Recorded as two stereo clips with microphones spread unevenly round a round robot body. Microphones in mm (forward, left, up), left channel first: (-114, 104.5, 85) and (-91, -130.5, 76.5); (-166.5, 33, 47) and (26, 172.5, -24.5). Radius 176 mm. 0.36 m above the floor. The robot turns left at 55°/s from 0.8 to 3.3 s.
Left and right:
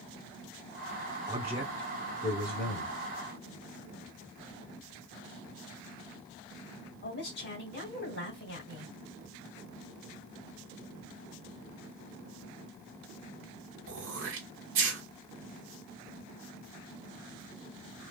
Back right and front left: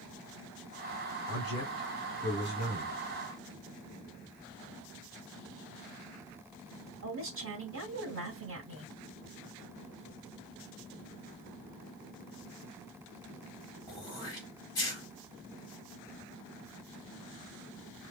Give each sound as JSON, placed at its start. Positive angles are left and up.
{"t": 1.2, "sound": "a man speaking", "azimuth_deg": -150, "distance_m": 2.0}
{"t": 7.0, "sound": "a woman speaking", "azimuth_deg": 45, "distance_m": 2.0}
{"t": 13.9, "sound": "throat clearing", "azimuth_deg": -60, "distance_m": 0.9}